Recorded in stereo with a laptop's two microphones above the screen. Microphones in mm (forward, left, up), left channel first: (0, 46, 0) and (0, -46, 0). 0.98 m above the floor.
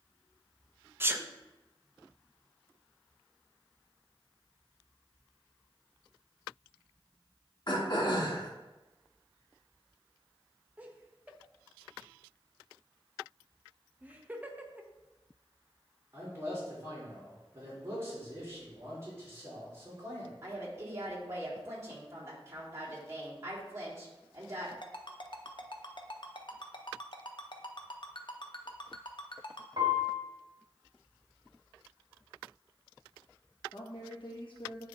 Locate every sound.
1.0 s a sneeze: 25° right (ahead or behind), 0.6 m
7.7 s throat clearing: 50° left (ahead or behind), 1.9 m
10.8 s laughter: 15° right (ahead or behind), 0.9 m
16.1 s a man speaking: 25° right (ahead or behind), 3 m
20.4 s a woman speaking: 30° right (ahead or behind), 2.5 m
24.8 s a ringtone: 55° left (ahead or behind), 0.6 m
29.8 s a piano: 45° right (ahead or behind), 1.6 m
33.7 s a woman speaking: 55° left (ahead or behind), 1.6 m